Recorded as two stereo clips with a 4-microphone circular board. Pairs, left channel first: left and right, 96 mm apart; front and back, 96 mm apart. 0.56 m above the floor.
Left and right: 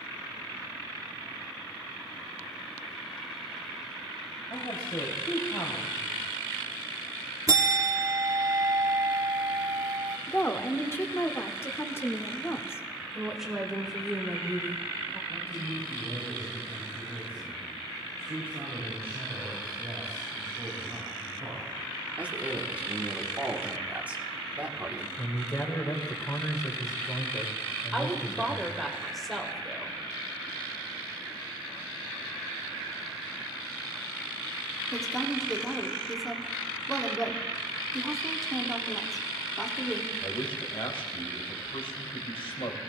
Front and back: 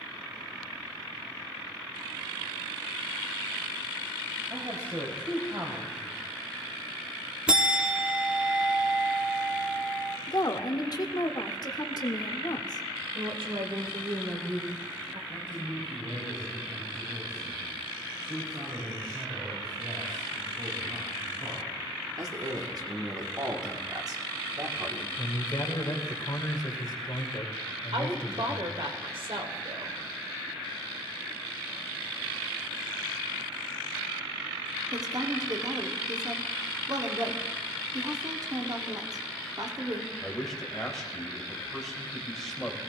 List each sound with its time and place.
4.5 s a man speaking: 130° left, 2.5 m
7.5 s a bell: 105° right, 0.8 m
10.3 s a woman speaking: 35° left, 1.2 m
13.2 s a woman speaking: 175° right, 1.8 m
15.3 s a man speaking: 150° right, 6.5 m
22.2 s a man speaking: 155° right, 1.8 m
25.2 s a man speaking: 40° left, 2.5 m
27.9 s a woman speaking: straight behind, 1.9 m
34.9 s a woman speaking: 175° left, 1.4 m
40.2 s a man speaking: 85° left, 2.5 m